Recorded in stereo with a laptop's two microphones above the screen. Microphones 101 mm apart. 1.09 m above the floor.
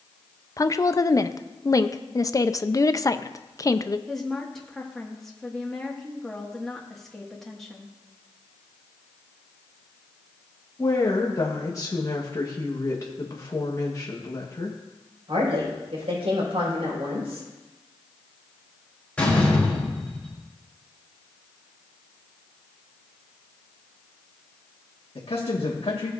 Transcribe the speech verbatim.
Punctual to the minute, Link, in a state of subdued excitement, came to the... His marked preference for the American girl did not escape attention. Ware died soon after he writ the before-mentioned letter. Hardly, if they came upon him at once. The customs of country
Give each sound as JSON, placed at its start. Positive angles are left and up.
{"t": 0.6, "sound": "a woman speaking", "side_deg": 35, "distance_m": 0.6}
{"t": 4.1, "sound": "a woman speaking", "side_deg": 5, "distance_m": 1.7}
{"t": 10.8, "sound": "a woman speaking", "side_deg": 35, "distance_m": 1.2}
{"t": 15.3, "sound": "a woman speaking", "side_deg": -80, "distance_m": 5.0}
{"t": 19.2, "sound": "a door slam", "side_deg": 10, "distance_m": 3.5}
{"t": 25.1, "sound": "a man speaking", "side_deg": 80, "distance_m": 1.7}